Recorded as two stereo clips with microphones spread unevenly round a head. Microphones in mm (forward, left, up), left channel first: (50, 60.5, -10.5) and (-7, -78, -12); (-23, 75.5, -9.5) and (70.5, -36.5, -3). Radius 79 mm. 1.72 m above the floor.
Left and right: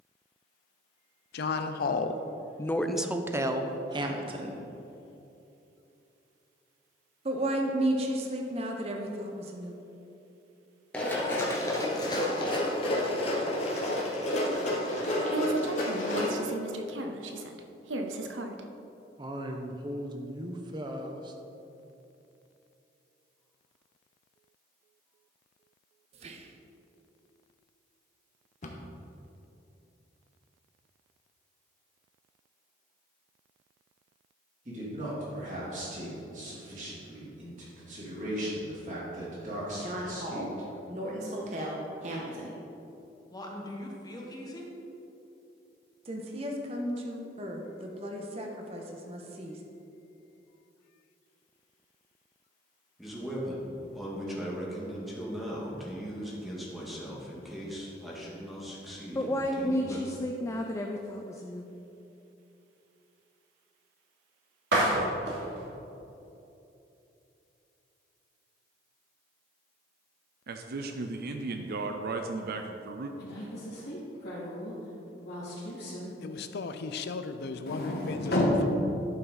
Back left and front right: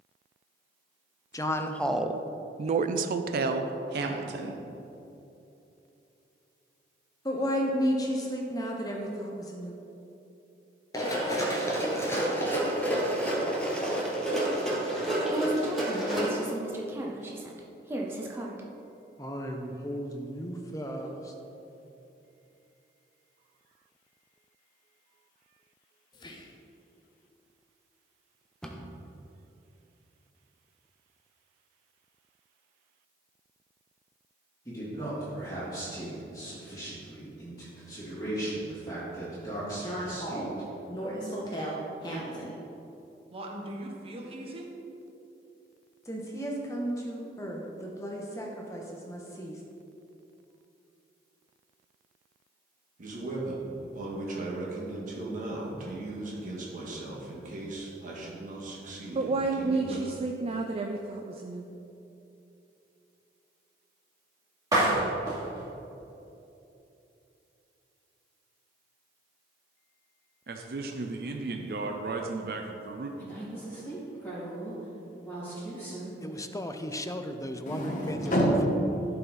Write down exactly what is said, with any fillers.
John Hall, Norton's Hotel, Hamilton. But why need she sleep now that every thought was anew? Mister Carroll, she said. Here is his card. I'm holding you fast. He did not perhaps take sufficiently into consideration the fact that the dark John Hall, Norton's Hotel, Hamilton. Lawton, do you feel easy? Since he has come to earth, the bloody sacrifices must cease. It is a weapon on which I reckon until now to use against myself in case I should not succeed. But why need she sleep now that every thought was new? As Vishnu, the Indian god, rides on the back of Varuna. And I was asleep, cried Raoul, whilst you, sir. It was thought he sheltered those wandering men.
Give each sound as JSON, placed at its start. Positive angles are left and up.
{"t": 1.3, "sound": "a woman speaking", "azimuth_deg": 60, "distance_m": 0.7}
{"t": 7.2, "sound": "a woman speaking", "azimuth_deg": -160, "distance_m": 0.7}
{"t": 10.9, "sound": "running footsteps", "azimuth_deg": 135, "distance_m": 1.8}
{"t": 15.3, "sound": "a woman speaking", "azimuth_deg": -125, "distance_m": 0.8}
{"t": 19.2, "sound": "a man speaking", "azimuth_deg": -165, "distance_m": 0.7}
{"t": 26.1, "sound": "whispering", "azimuth_deg": -165, "distance_m": 0.7}
{"t": 28.6, "sound": "a cupboard door", "azimuth_deg": 45, "distance_m": 1.0}
{"t": 34.6, "sound": "a man speaking", "azimuth_deg": -160, "distance_m": 3.0}
{"t": 39.8, "sound": "a woman speaking", "azimuth_deg": -160, "distance_m": 0.8}
{"t": 43.3, "sound": "a woman speaking", "azimuth_deg": 0, "distance_m": 1.4}
{"t": 46.0, "sound": "a woman speaking", "azimuth_deg": -160, "distance_m": 1.0}
{"t": 53.0, "sound": "a man speaking", "azimuth_deg": -20, "distance_m": 1.7}
{"t": 59.1, "sound": "a woman speaking", "azimuth_deg": 0, "distance_m": 0.5}
{"t": 64.7, "sound": "a door slam", "azimuth_deg": -120, "distance_m": 2.5}
{"t": 70.5, "sound": "a man speaking", "azimuth_deg": -90, "distance_m": 0.6}
{"t": 73.2, "sound": "a woman speaking", "azimuth_deg": 55, "distance_m": 2.5}
{"t": 76.2, "sound": "a man speaking", "azimuth_deg": 60, "distance_m": 0.6}
{"t": 77.7, "sound": "a sliding door", "azimuth_deg": 95, "distance_m": 1.3}